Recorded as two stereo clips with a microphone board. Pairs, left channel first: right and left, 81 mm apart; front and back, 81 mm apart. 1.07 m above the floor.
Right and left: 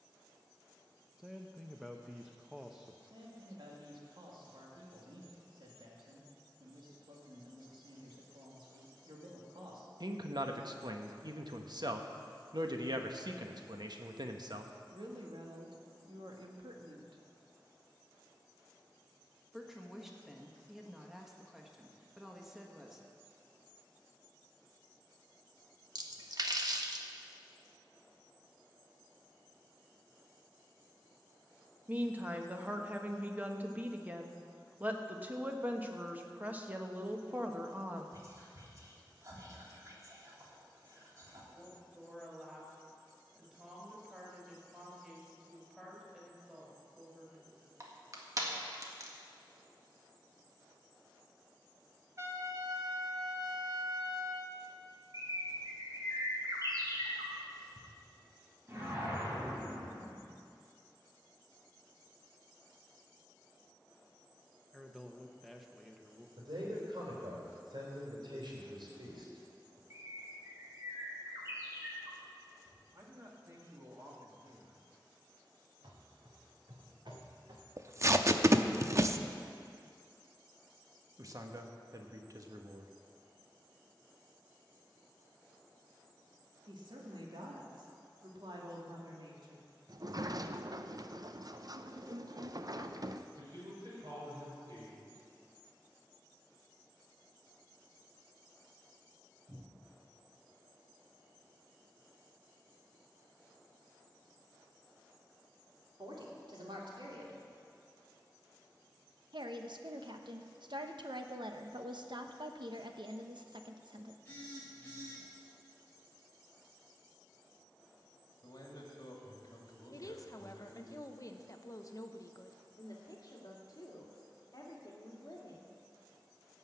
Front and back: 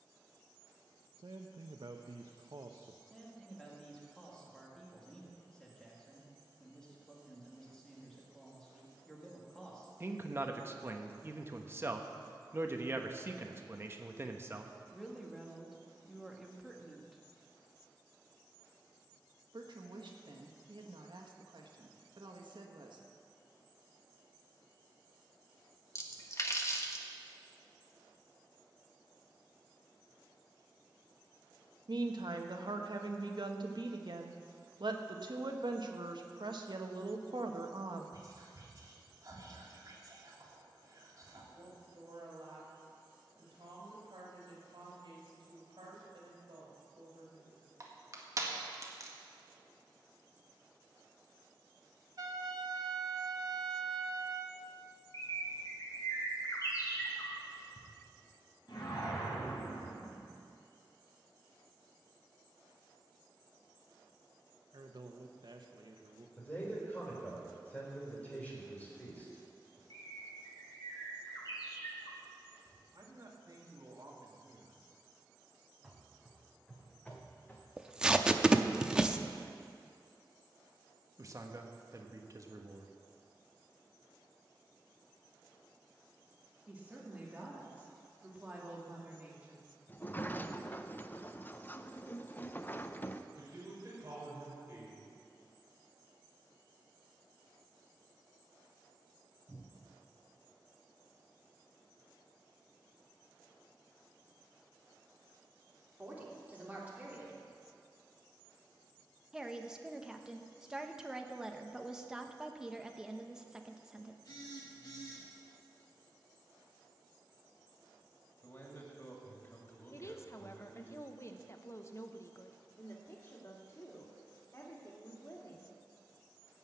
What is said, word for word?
Same thing about these costs. Same thing about these costs of our people leaving, said Jackson, when his quote and then Missus Sanders diplomacy, your bill of costs. Hayne could not have explained, even to himself, nor did he ever seek an explanation within himself. Really, Reynolds, you are impertinent. Bertram wished then he had not asked the question, but all he said was, Meantime, the heart having begun to beat again, let the two adventurers press yet a little farther on. Dora laughed, and Tom departed in hot haste to heart and soul over his. Arabella looked bashfully at her wolf. David Connicott tendered an invitation to his feast. I do not think he will often hear. Usanga had reaped his reward. He certainly does, replied Old Mother Nature. If you could call him a king. Forty is a marked period. Harry, the schooner captain, started to write the letter, but was stopped by Peter at the end of the second sentence. The wind has so often come to look. It is, however, an ill wind that blows nobody good. In the picture book, too, everything was living.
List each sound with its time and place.
1.2 s a man speaking: 175° left, 0.7 m
3.1 s a man speaking: 80° left, 2.5 m
10.0 s a man speaking: 120° left, 1.0 m
14.9 s a woman speaking: 90° left, 1.6 m
19.5 s a woman speaking: 175° left, 1.6 m
25.9 s a splash: 55° left, 1.2 m
31.9 s a woman speaking: 160° left, 1.2 m
38.1 s whispering: 135° left, 3 m
41.5 s a woman speaking: 165° left, 4.5 m
47.8 s crushing: 135° left, 1.8 m
52.2 s a trumpet: 145° left, 1.4 m
55.1 s a bird: 45° left, 3 m
58.7 s a whoosh: 30° left, 4 m
64.7 s a man speaking: straight behind, 1.1 m
66.4 s a man speaking: 70° left, 3.5 m
69.9 s a bird: 35° left, 3.5 m
72.9 s a man speaking: 140° left, 2 m
75.8 s running footsteps: 100° left, 3.5 m; by 78.5 s 55° left, 3.5 m
77.8 s tape being pulled: 105° left, 0.6 m
81.2 s a man speaking: 135° left, 1.3 m
86.7 s a woman speaking: 110° left, 2 m
89.9 s a sliding door: 65° left, 0.5 m
93.4 s a man speaking: 120° left, 5 m
99.5 s a cupboard door: 120° left, 6 m
106.0 s a woman speaking: 110° left, 3 m
109.3 s a woman speaking: 100° left, 0.9 m
114.2 s a phone buzzing: 25° right, 4 m
118.4 s a man speaking: 55° right, 2.5 m
119.9 s a woman speaking: 50° right, 0.8 m
122.8 s a woman speaking: 55° right, 2.0 m